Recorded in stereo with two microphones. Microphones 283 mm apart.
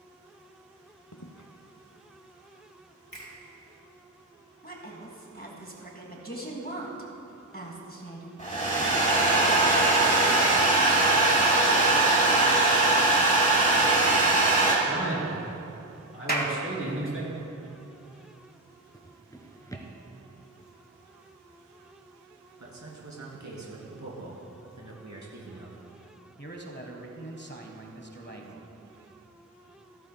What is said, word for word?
What else does this crooked magician want? Asked the shadow. Such was not the case with Popo, the note we are speaking of. Here is a letter written and signed by Mister Lago.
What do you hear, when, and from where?
1.1 s footsteps: 75° left (ahead or behind), 1.0 m
3.1 s a finger snap: 35° left (ahead or behind), 4 m
4.6 s a woman speaking: 30° left (ahead or behind), 1.8 m
8.4 s a hair dryer: 25° left (ahead or behind), 2.5 m
14.8 s a man speaking: 45° right (ahead or behind), 3.5 m
16.3 s a clap: 30° left (ahead or behind), 1.3 m
18.9 s a drawer: 10° left (ahead or behind), 1.1 m
22.6 s a man speaking: 65° right (ahead or behind), 2.5 m
26.4 s a man speaking: 35° left (ahead or behind), 1.2 m